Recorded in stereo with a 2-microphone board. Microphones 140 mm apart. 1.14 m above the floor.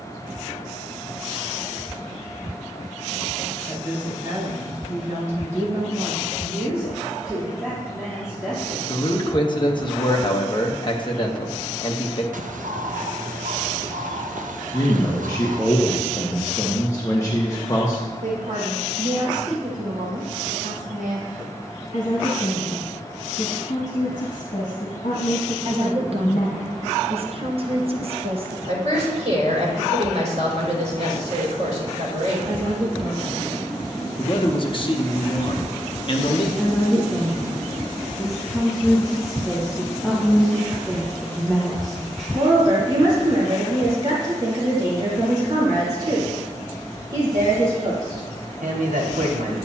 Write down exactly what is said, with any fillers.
At this academy, we don't, we do not want music to affect man's destiny. Rude coincidences were, however, accidental and defective. We know she always plans things when she's cross. Beg pardon. May I speak with you a moment? Yes, ma'am. As I was thinking, his countenance expressive, what makes it as I looked on that, his countenance expressive. My first care after putting myself under this necessary course of preparation. As I looked on that. The weather was exceedingly warm, and the leaf. As I looked on that, his countenance expressive, utmost expressive, that. Moreover, you must remember that he has got to think of the danger from his comrades, too. He's there at his post. Hand me that twig, man.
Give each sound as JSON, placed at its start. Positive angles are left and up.
{"t": 3.7, "sound": "a woman speaking", "side_deg": -10, "distance_m": 4.0}
{"t": 6.4, "sound": "a woman speaking", "side_deg": -5, "distance_m": 3.0}
{"t": 8.9, "sound": "a man speaking", "side_deg": 35, "distance_m": 1.0}
{"t": 12.3, "sound": "a bird", "side_deg": -80, "distance_m": 0.6}
{"t": 14.7, "sound": "a man speaking", "side_deg": 20, "distance_m": 1.0}
{"t": 18.2, "sound": "a woman speaking", "side_deg": -70, "distance_m": 1.8}
{"t": 21.9, "sound": "a woman speaking", "side_deg": 60, "distance_m": 1.7}
{"t": 25.6, "sound": "a woman speaking", "side_deg": -45, "distance_m": 1.0}
{"t": 28.7, "sound": "a woman speaking", "side_deg": -60, "distance_m": 4.0}
{"t": 32.5, "sound": "a woman speaking", "side_deg": -40, "distance_m": 1.7}
{"t": 34.2, "sound": "a man speaking", "side_deg": 40, "distance_m": 1.1}
{"t": 36.6, "sound": "a woman speaking", "side_deg": 0, "distance_m": 1.4}
{"t": 42.3, "sound": "a woman speaking", "side_deg": -30, "distance_m": 2.5}
{"t": 48.6, "sound": "a man speaking", "side_deg": -85, "distance_m": 1.8}